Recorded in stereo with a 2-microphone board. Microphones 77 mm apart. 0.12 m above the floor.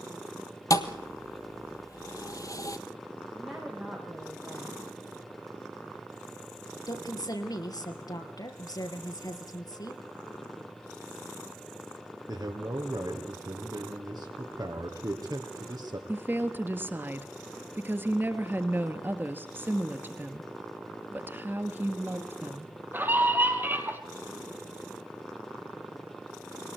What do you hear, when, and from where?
0.7 s a thud: 50° left (ahead or behind), 1.4 m
3.4 s a woman speaking: 10° right (ahead or behind), 6.5 m
6.9 s a woman speaking: 60° left (ahead or behind), 3 m
12.3 s a man speaking: 60° right (ahead or behind), 2.5 m
16.1 s a woman speaking: 25° right (ahead or behind), 1.7 m
22.9 s a scream: 25° right (ahead or behind), 3 m